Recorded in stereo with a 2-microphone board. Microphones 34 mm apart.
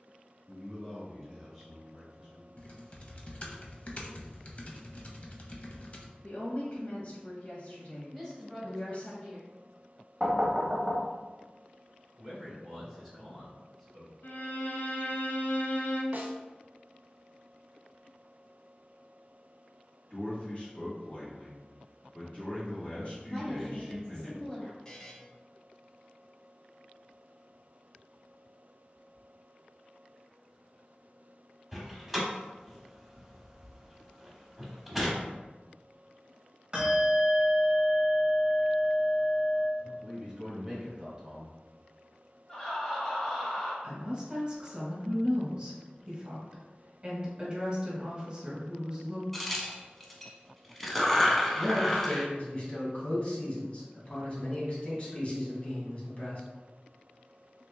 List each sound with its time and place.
0.5 s a man speaking: 15° left (ahead or behind), 1.1 m; by 2.5 s centre (ahead or behind), 1.4 m
2.6 s typing on a keyboard: 40° left (ahead or behind), 0.6 m
6.2 s a woman speaking: 35° left (ahead or behind), 1.2 m
8.1 s a woman speaking: 15° left (ahead or behind), 1.3 m
10.2 s knocking: 5° right (ahead or behind), 0.7 m
12.2 s a man speaking: centre (ahead or behind), 1.7 m
14.2 s a violin: 70° left (ahead or behind), 0.6 m
16.1 s a snare drum: 65° right (ahead or behind), 0.5 m
20.1 s a man speaking: 45° left (ahead or behind), 1.8 m
23.3 s a woman speaking: 20° left (ahead or behind), 1.1 m
24.9 s a buzzer: 25° left (ahead or behind), 0.9 m
31.7 s a door slam: centre (ahead or behind), 0.9 m
36.7 s a bell: 25° right (ahead or behind), 1.4 m
39.8 s a man speaking: 25° right (ahead or behind), 1.7 m
42.5 s laughter: 20° left (ahead or behind), 1.0 m
43.8 s a woman speaking: 30° right (ahead or behind), 1.3 m
49.3 s a crack: 5° left (ahead or behind), 0.6 m
51.6 s a man speaking: 35° left (ahead or behind), 1.7 m